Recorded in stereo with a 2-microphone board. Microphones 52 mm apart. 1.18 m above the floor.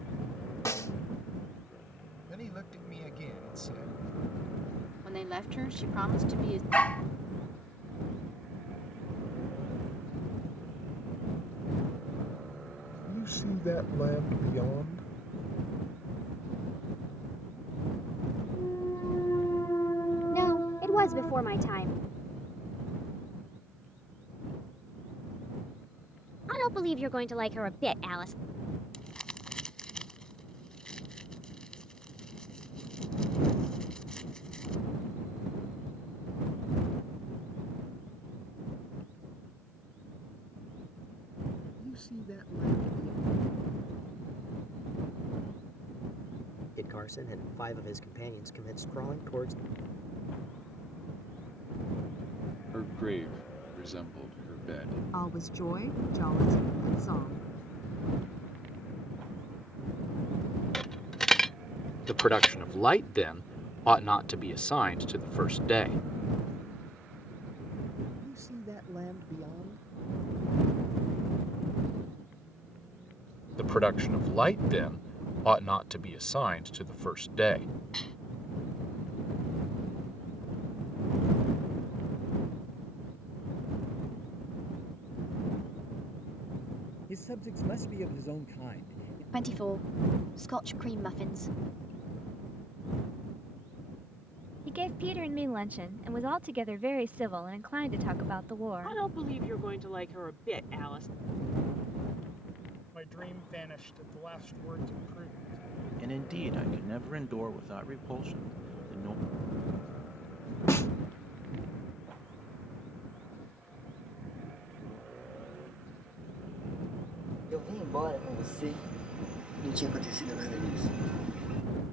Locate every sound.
0.7 s a snare drum: 75° left (ahead or behind)
2.3 s a man speaking: 10° left (ahead or behind)
5.0 s a woman speaking: 15° right (ahead or behind)
6.7 s a dog barking: 30° left (ahead or behind)
13.1 s a man speaking: 50° left (ahead or behind)
18.5 s a clunk: 65° left (ahead or behind)
20.3 s a woman speaking: 70° left (ahead or behind)
26.5 s a woman speaking: 10° left (ahead or behind)
28.9 s crumpling: 10° left (ahead or behind)
41.8 s a man speaking: 20° left (ahead or behind)
46.8 s a man speaking: 80° left
52.7 s a man speaking: 5° left (ahead or behind)
55.1 s a woman speaking: 80° left
60.7 s a dropped coin: 10° left (ahead or behind)
62.1 s a man speaking: 20° left (ahead or behind)
68.2 s a man speaking: 65° right (ahead or behind)
73.6 s a man speaking: 10° left (ahead or behind)
77.9 s dishes clattering: 10° left (ahead or behind)
87.1 s a man speaking: 55° left (ahead or behind)
89.3 s a woman speaking: 5° left (ahead or behind)
94.7 s a woman speaking: 30° right (ahead or behind)
98.8 s a woman speaking: 20° left (ahead or behind)
102.9 s a man speaking: 10° left (ahead or behind)
106.0 s a man speaking: 15° right (ahead or behind)
110.7 s a snare drum: 60° left (ahead or behind)
117.5 s a man speaking: 20° right (ahead or behind)